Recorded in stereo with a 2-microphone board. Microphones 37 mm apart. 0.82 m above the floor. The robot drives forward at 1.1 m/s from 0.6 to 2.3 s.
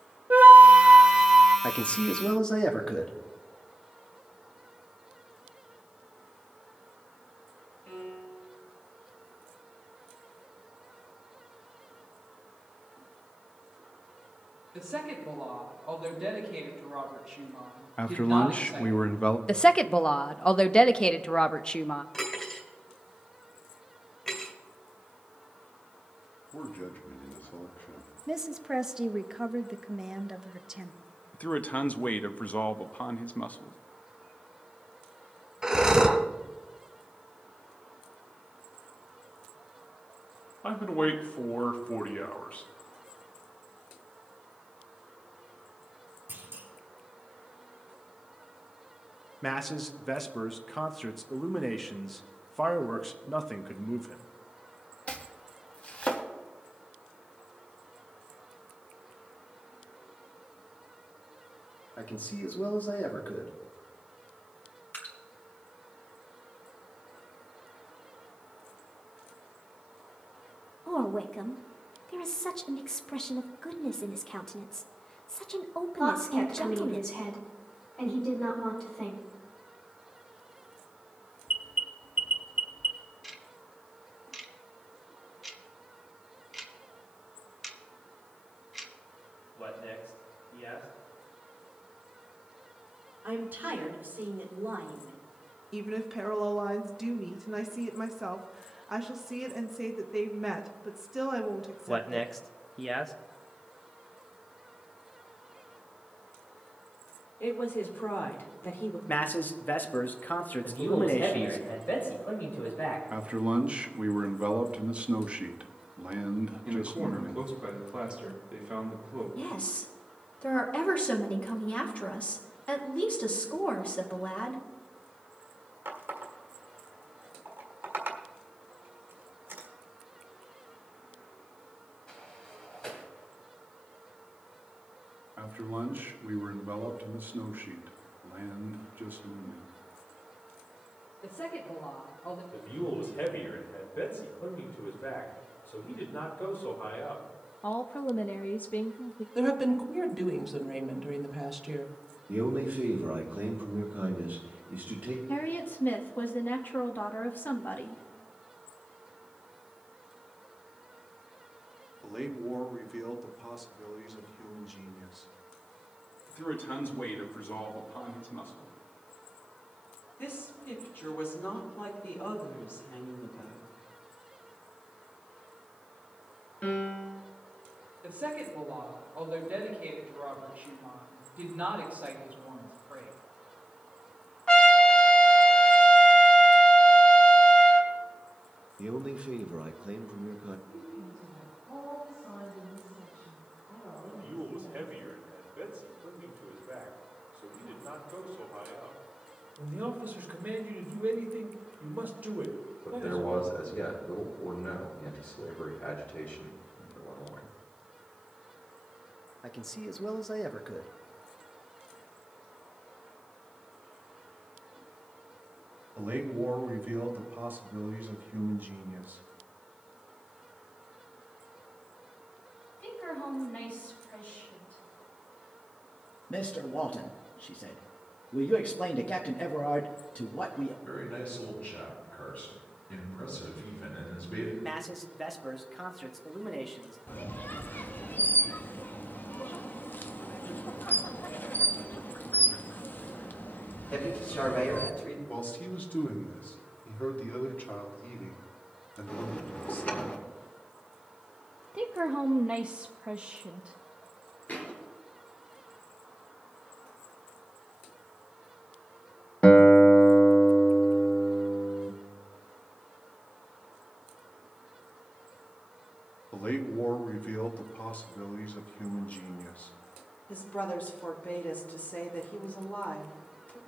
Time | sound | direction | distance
0.3 | a flute | 50° right (ahead or behind) | 0.6 m
1.6 | a man speaking | 50° left (ahead or behind) | 0.6 m
7.9 | a piano | 65° left (ahead or behind) | 6 m
14.7 | a woman speaking | 10° right (ahead or behind) | 4.5 m
18.0 | a man speaking | 35° left (ahead or behind) | 0.7 m
19.5 | a woman speaking | 25° left (ahead or behind) | 0.5 m
22.1 | cutlery clinking | 15° left (ahead or behind) | 2 m
26.5 | a man speaking | 55° left (ahead or behind) | 1.4 m
28.3 | a woman speaking | 15° right (ahead or behind) | 0.6 m
31.3 | a man speaking | 45° left (ahead or behind) | 0.6 m
35.6 | breathing | 15° right (ahead or behind) | 1.5 m
40.6 | a man speaking | 40° left (ahead or behind) | 1.2 m
46.3 | a clunk | 55° right (ahead or behind) | 3 m
49.4 | a man speaking | 5° left (ahead or behind) | 0.7 m
55.1 | chopping | 35° left (ahead or behind) | 1.4 m
62.0 | a man speaking | 50° left (ahead or behind) | 2.0 m
64.9 | dripping | 60° left (ahead or behind) | 2.5 m
70.9 | a woman speaking | 15° left (ahead or behind) | 0.8 m
76.0 | a woman speaking | 20° left (ahead or behind) | 5 m
81.5 | an alarm | 50° right (ahead or behind) | 0.8 m
83.2 | ticking | centre (ahead or behind) | 1.0 m
89.6 | a man speaking | 70° left (ahead or behind) | 5 m
93.2 | a woman speaking | 55° right (ahead or behind) | 3 m
95.7 | a woman speaking | 10° right (ahead or behind) | 0.9 m
101.9 | a man speaking | 5° left (ahead or behind) | 0.7 m
107.4 | a woman speaking | 80° left | 1.8 m
109.1 | a man speaking | 55° left (ahead or behind) | 0.9 m
110.6 | a man speaking | 70° left (ahead or behind) | 4 m
113.1 | a man speaking | 35° right (ahead or behind) | 1.0 m
116.7 | a man speaking | 30° right (ahead or behind) | 2.5 m
119.4 | a woman speaking | 40° left (ahead or behind) | 1.8 m
125.8 | a running tap | 85° right | 1.5 m
132.1 | a sliding door | 20° left (ahead or behind) | 2.5 m
135.4 | a man speaking | 65° right (ahead or behind) | 1.5 m
141.2 | a woman speaking | 80° left | 1.9 m
142.5 | a man speaking | 80° left | 3.5 m
147.6 | a woman speaking | 50° left (ahead or behind) | 0.5 m
149.3 | a woman speaking | 5° right (ahead or behind) | 1.5 m
152.3 | a man speaking | 45° right (ahead or behind) | 1.9 m
155.3 | a woman speaking | 60° left (ahead or behind) | 1.2 m
162.0 | a man speaking | 5° right (ahead or behind) | 1.5 m
166.3 | a man speaking | 75° left (ahead or behind) | 3 m
170.2 | a woman speaking | 80° left | 5 m
176.6 | a piano | 40° left (ahead or behind) | 1.8 m
178.0 | a woman speaking | 45° right (ahead or behind) | 3 m
184.5 | a trumpet | 25° left (ahead or behind) | 1.1 m
188.8 | a man speaking | 30° right (ahead or behind) | 0.9 m
190.7 | a woman speaking | 20° left (ahead or behind) | 6 m
194.1 | a man speaking | 30° right (ahead or behind) | 4 m
199.6 | a man speaking | 50° right (ahead or behind) | 2.5 m
202.8 | a man speaking | 65° left (ahead or behind) | 2.5 m
209.4 | a man speaking | 10° left (ahead or behind) | 0.7 m
216.0 | a man speaking | 60° right (ahead or behind) | 1.9 m
222.8 | a woman speaking | 45° left (ahead or behind) | 4.5 m
226.3 | a man speaking | 40° left (ahead or behind) | 1.0 m
230.8 | a man speaking | 40° left (ahead or behind) | 5 m
234.6 | a man speaking | centre (ahead or behind) | 1.4 m
237.1 | a squeak | 60° left (ahead or behind) | 0.7 m
243.9 | a man speaking | 40° left (ahead or behind) | 5 m
245.3 | a man speaking | 50° left (ahead or behind) | 1.8 m
249.1 | a bell | 50° left (ahead or behind) | 2.5 m
251.7 | a woman speaking | 30° right (ahead or behind) | 0.6 m
254.5 | a thud | 50° left (ahead or behind) | 3 m
259.4 | a guitar | 30° left (ahead or behind) | 0.8 m
266.3 | a man speaking | 45° left (ahead or behind) | 1.4 m
270.3 | a woman speaking | 50° left (ahead or behind) | 2.5 m